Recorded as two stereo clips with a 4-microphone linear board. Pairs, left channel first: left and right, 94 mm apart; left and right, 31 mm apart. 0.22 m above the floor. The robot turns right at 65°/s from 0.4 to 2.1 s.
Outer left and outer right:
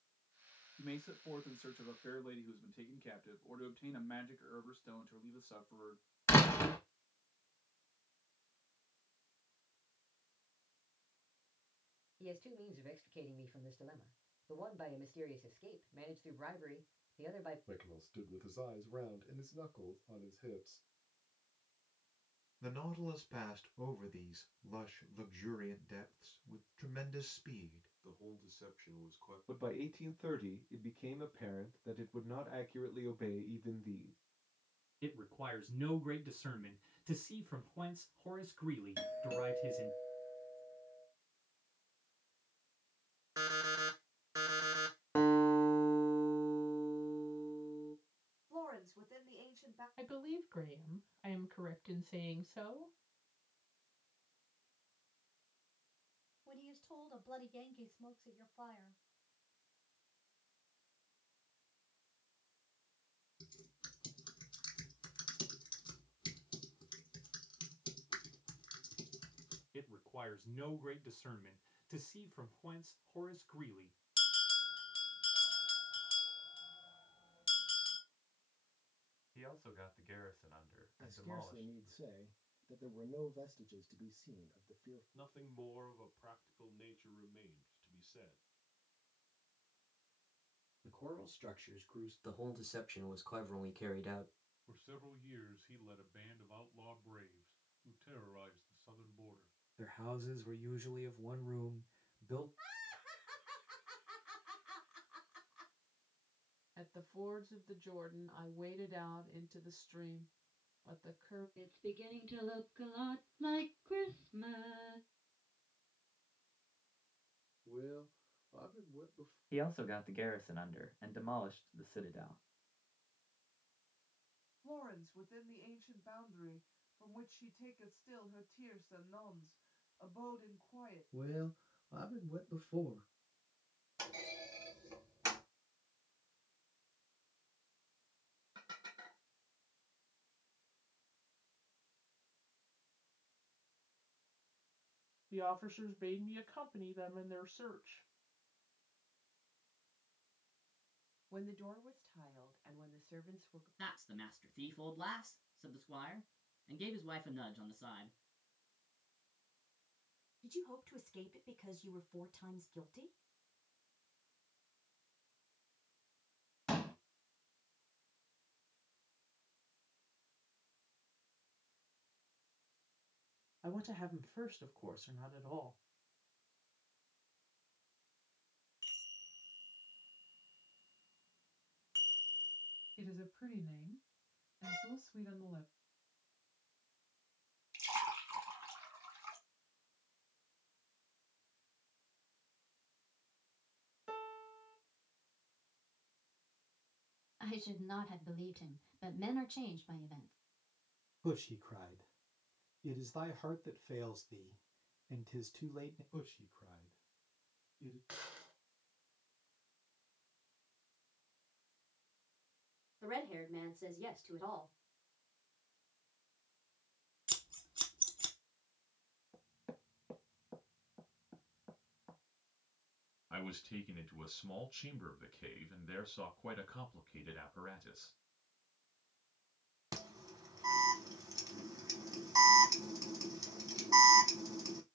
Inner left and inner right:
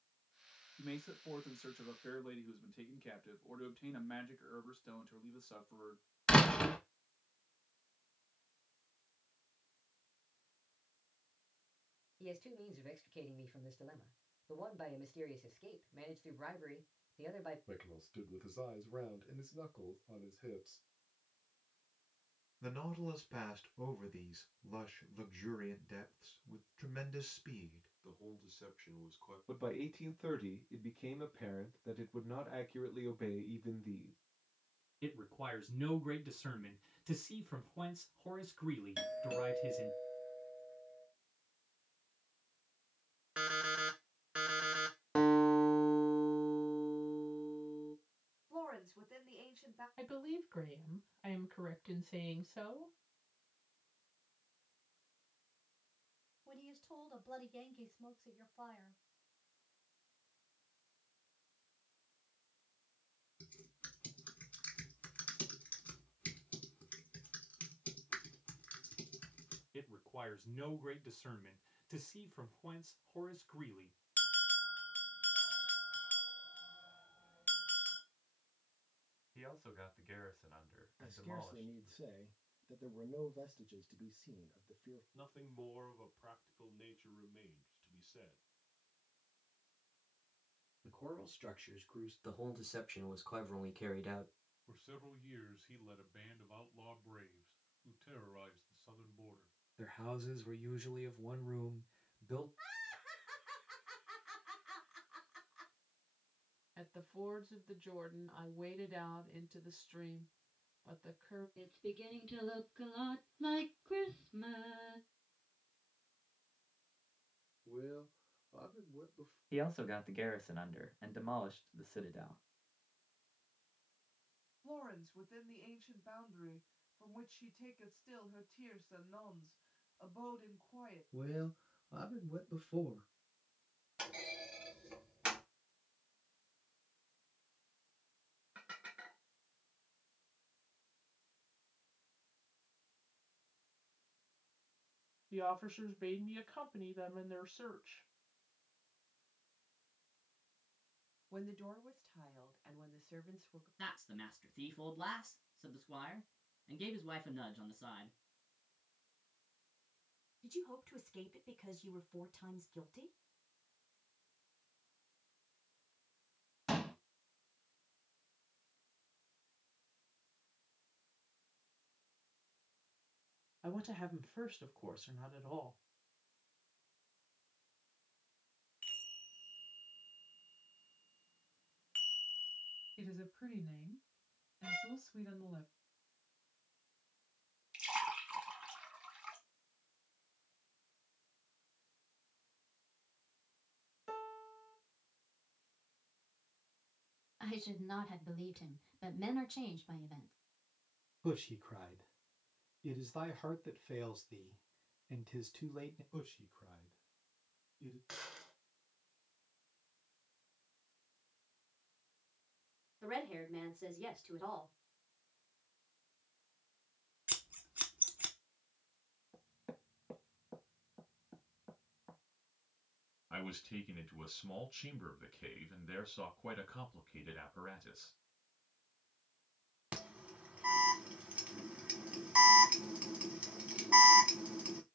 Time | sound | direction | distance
0.8 | a man speaking | centre (ahead or behind) | 0.9 m
6.3 | a door slam | 30° left (ahead or behind) | 0.8 m
12.2 | a man speaking | 15° right (ahead or behind) | 1.1 m
17.7 | a man speaking | 15° right (ahead or behind) | 1.4 m
22.6 | a man speaking | 10° right (ahead or behind) | 2.5 m
28.0 | a man speaking | 30° right (ahead or behind) | 1.7 m
29.5 | a man speaking | 15° right (ahead or behind) | 1.1 m
35.0 | a man speaking | 15° right (ahead or behind) | 2.5 m
39.0 | a doorbell | 25° right (ahead or behind) | 1.8 m
43.4 | an alarm clock | 35° right (ahead or behind) | 1.6 m
45.1 | a guitar | 20° left (ahead or behind) | 0.8 m
48.5 | a woman speaking | 35° right (ahead or behind) | 1.2 m
50.0 | a woman speaking | 5° right (ahead or behind) | 1.3 m
56.5 | a woman speaking | 5° left (ahead or behind) | 1.2 m
63.4 | typing on a keyboard | 60° left (ahead or behind) | 0.9 m
69.7 | a man speaking | 10° left (ahead or behind) | 1.3 m
74.2 | a bell | 75° left (ahead or behind) | 1.2 m
79.3 | a man speaking | 5° left (ahead or behind) | 1.6 m
81.0 | a man speaking | 35° right (ahead or behind) | 2 m
85.1 | a man speaking | 10° left (ahead or behind) | 1.2 m
90.8 | a man speaking | 25° right (ahead or behind) | 2 m
92.2 | a man speaking | centre (ahead or behind) | 1.3 m
94.7 | a man speaking | 20° right (ahead or behind) | 0.9 m
99.8 | a man speaking | 25° right (ahead or behind) | 1.1 m
102.6 | laughter | 10° right (ahead or behind) | 2 m
106.8 | a woman speaking | 35° right (ahead or behind) | 1.7 m
111.6 | singing | 15° right (ahead or behind) | 1.9 m
117.7 | a man speaking | 15° right (ahead or behind) | 2.0 m
119.5 | a man speaking | 15° left (ahead or behind) | 0.9 m
124.6 | a woman speaking | 25° left (ahead or behind) | 1.2 m
131.1 | a man speaking | 25° right (ahead or behind) | 2 m
134.0 | a clunk | 35° right (ahead or behind) | 2 m
138.6 | dishes clattering | 50° right (ahead or behind) | 2 m
145.3 | a woman speaking | 25° right (ahead or behind) | 1.1 m
151.3 | a woman speaking | 20° right (ahead or behind) | 0.9 m
153.8 | a man speaking | 5° right (ahead or behind) | 2.5 m
160.4 | a woman speaking | 10° right (ahead or behind) | 2.5 m
166.7 | a pop | centre (ahead or behind) | 1.8 m
173.6 | a woman speaking | 30° right (ahead or behind) | 1.1 m
178.8 | a chime | 40° left (ahead or behind) | 0.8 m
183.0 | a woman speaking | 20° left (ahead or behind) | 1.5 m
184.6 | a violin | 40° right (ahead or behind) | 0.7 m
187.7 | a splash | 30° right (ahead or behind) | 1.2 m
194.1 | a piano | 10° right (ahead or behind) | 0.8 m
197.4 | a woman speaking | 10° left (ahead or behind) | 1.5 m
201.2 | a man speaking | 35° right (ahead or behind) | 1.3 m
206.1 | a man speaking | 20° left (ahead or behind) | 1.3 m
208.1 | a gunshot | 15° right (ahead or behind) | 1.0 m
213.0 | a woman speaking | 25° right (ahead or behind) | 2 m
217.3 | scissors | 65° right (ahead or behind) | 0.6 m
219.3 | knocking | centre (ahead or behind) | 2.0 m
223.3 | a man speaking | 5° right (ahead or behind) | 2.5 m
229.9 | an alarm | 45° right (ahead or behind) | 1.0 m